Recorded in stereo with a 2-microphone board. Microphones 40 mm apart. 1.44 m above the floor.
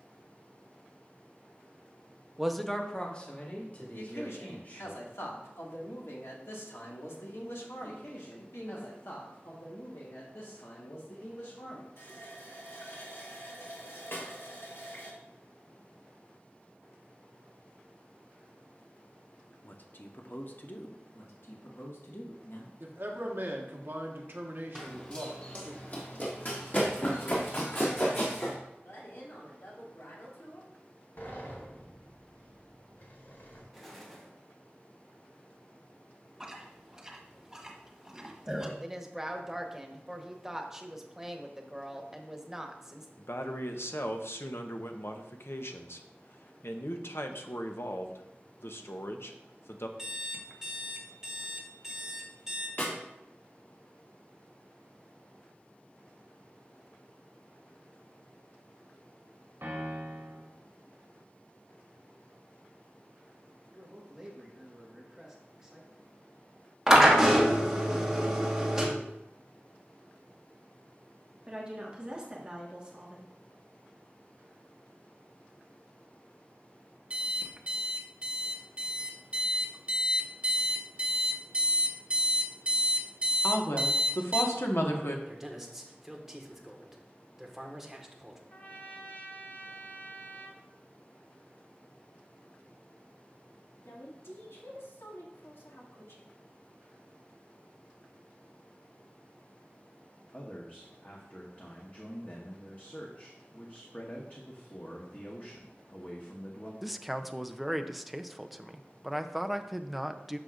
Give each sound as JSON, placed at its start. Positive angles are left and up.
{"t": 2.4, "sound": "a man speaking", "side_deg": -15, "distance_m": 0.6}
{"t": 3.9, "sound": "a man speaking", "side_deg": 85, "distance_m": 2.0}
{"t": 7.8, "sound": "a man speaking", "side_deg": 85, "distance_m": 1.4}
{"t": 12.0, "sound": "a running tap", "side_deg": 80, "distance_m": 2.5}
{"t": 14.1, "sound": "a snare drum", "side_deg": 65, "distance_m": 2.5}
{"t": 19.6, "sound": "a man speaking", "side_deg": 50, "distance_m": 1.1}
{"t": 21.1, "sound": "a man speaking", "side_deg": 70, "distance_m": 1.3}
{"t": 22.8, "sound": "a man speaking", "side_deg": -55, "distance_m": 1.4}
{"t": 24.8, "sound": "running footsteps", "side_deg": 15, "distance_m": 1.9}
{"t": 28.8, "sound": "a woman speaking", "side_deg": 65, "distance_m": 2.5}
{"t": 31.2, "sound": "a sliding door", "side_deg": 55, "distance_m": 1.9}
{"t": 33.7, "sound": "an explosion", "side_deg": 0, "distance_m": 2.5}
{"t": 36.4, "sound": "chewing", "side_deg": -10, "distance_m": 1.2}
{"t": 38.8, "sound": "a woman speaking", "side_deg": -10, "distance_m": 1.1}
{"t": 43.2, "sound": "a man speaking", "side_deg": 65, "distance_m": 0.8}
{"t": 50.0, "sound": "an alarm clock", "side_deg": -15, "distance_m": 1.2}
{"t": 52.8, "sound": "a snare drum", "side_deg": 45, "distance_m": 3.5}
{"t": 59.6, "sound": "a piano", "side_deg": -55, "distance_m": 2.5}
{"t": 63.7, "sound": "a man speaking", "side_deg": -15, "distance_m": 1.5}
{"t": 66.9, "sound": "a drill", "side_deg": -15, "distance_m": 1.9}
{"t": 71.5, "sound": "a woman speaking", "side_deg": -20, "distance_m": 1.6}
{"t": 77.1, "sound": "an alarm clock", "side_deg": -25, "distance_m": 0.9}
{"t": 83.4, "sound": "a woman speaking", "side_deg": 85, "distance_m": 1.4}
{"t": 85.3, "sound": "a man speaking", "side_deg": -10, "distance_m": 1.5}
{"t": 88.5, "sound": "a trumpet", "side_deg": 40, "distance_m": 0.9}
{"t": 93.8, "sound": "a woman speaking", "side_deg": 75, "distance_m": 2.0}
{"t": 100.3, "sound": "a man speaking", "side_deg": 40, "distance_m": 1.1}
{"t": 106.8, "sound": "a man speaking", "side_deg": -5, "distance_m": 0.5}